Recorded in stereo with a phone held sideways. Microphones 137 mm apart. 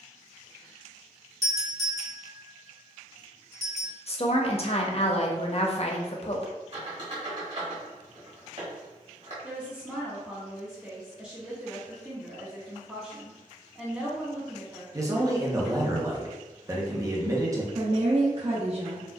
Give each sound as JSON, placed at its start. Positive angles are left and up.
{"t": 1.4, "sound": "a doorbell", "side_deg": -25, "distance_m": 1.2}
{"t": 4.1, "sound": "a woman speaking", "side_deg": 45, "distance_m": 0.7}
{"t": 6.7, "sound": "a squeak", "side_deg": -50, "distance_m": 1.5}
{"t": 9.4, "sound": "a woman speaking", "side_deg": -5, "distance_m": 0.8}
{"t": 14.9, "sound": "a man speaking", "side_deg": -25, "distance_m": 0.9}
{"t": 17.8, "sound": "a woman speaking", "side_deg": -45, "distance_m": 0.6}